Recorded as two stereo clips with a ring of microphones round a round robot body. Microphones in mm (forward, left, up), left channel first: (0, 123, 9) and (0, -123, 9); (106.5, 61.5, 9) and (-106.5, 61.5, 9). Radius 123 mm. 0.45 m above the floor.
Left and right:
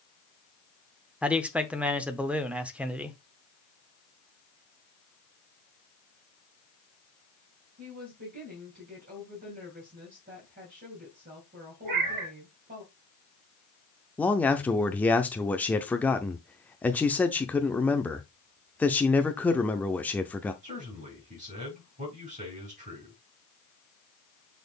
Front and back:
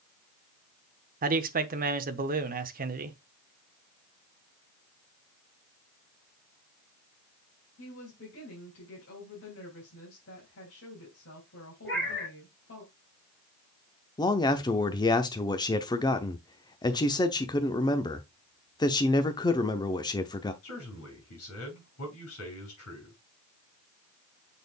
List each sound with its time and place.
1.2 s a man speaking: 175° right, 0.9 m
7.8 s a woman speaking: 35° right, 3.5 m
11.8 s a cat meowing: 85° right, 3 m
14.2 s a man speaking: 20° left, 0.7 m
20.6 s a man speaking: 30° right, 5.5 m